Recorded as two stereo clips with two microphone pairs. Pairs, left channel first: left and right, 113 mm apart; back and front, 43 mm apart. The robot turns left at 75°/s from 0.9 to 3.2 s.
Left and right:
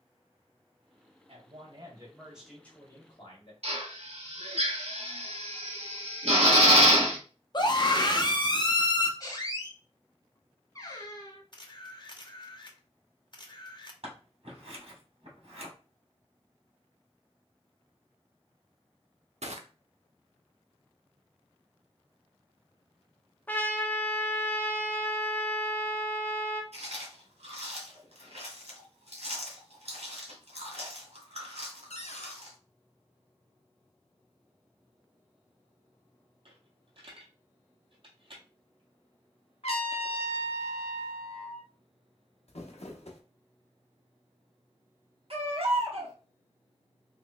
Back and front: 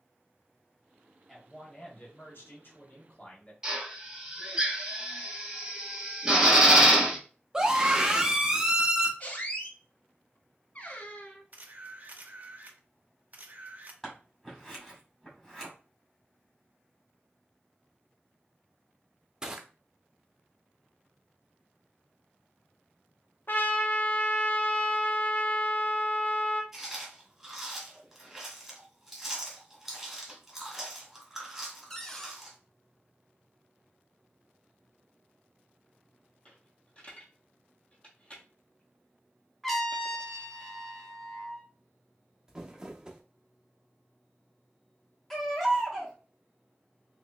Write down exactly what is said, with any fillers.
At one end, it merged into an incline that...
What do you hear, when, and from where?
1.3 s a man speaking: 90° right, 1.4 m; by 3.5 s 125° left, 1.4 m
3.6 s a drill: 75° right, 1.2 m
7.5 s a scream: 70° left, 0.8 m
9.2 s a squeak: 140° left, 0.9 m
11.5 s a camera shutter: 45° left, 0.5 m
14.0 s scissors: 110° right, 1.9 m
19.4 s crushing: 80° right, 0.6 m
23.5 s a trumpet: 165° left, 0.7 m
26.7 s chewing: 90° right, 2.0 m
31.9 s a cupboard door: 110° left, 0.6 m
36.5 s a dropped coin: 120° right, 1.5 m
39.6 s a trumpet: 95° left, 1.0 m
42.5 s crumpling: 75° left, 0.7 m
45.3 s a baby crying: 105° right, 1.1 m